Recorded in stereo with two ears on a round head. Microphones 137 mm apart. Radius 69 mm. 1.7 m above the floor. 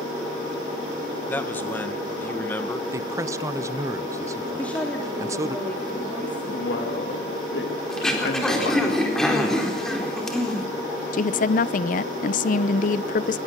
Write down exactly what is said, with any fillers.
That was when, do you remember? They pressed on his nerves as he pushed. And so did... She had said nothing yet, and seemed indeed purposely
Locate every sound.
1.3 s a man speaking: 10° left (ahead or behind), 1.9 m
2.9 s a woman speaking: 20° right (ahead or behind), 0.7 m
4.6 s a woman speaking: 10° left (ahead or behind), 3.5 m
6.5 s a man speaking: 75° left (ahead or behind), 3.5 m
7.9 s throat clearing: 5° left (ahead or behind), 4 m
11.1 s a woman speaking: 55° left (ahead or behind), 0.8 m